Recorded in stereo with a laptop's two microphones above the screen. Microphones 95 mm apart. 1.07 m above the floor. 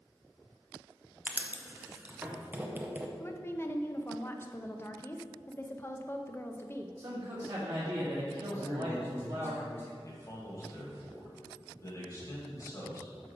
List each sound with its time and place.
1.2 s writing: 15° right (ahead or behind), 0.7 m
3.2 s a woman speaking: 25° left (ahead or behind), 0.5 m
7.0 s a man speaking: 35° right (ahead or behind), 2.5 m
8.5 s a man speaking: 25° left (ahead or behind), 2.5 m
10.0 s a man speaking: 35° left (ahead or behind), 1.6 m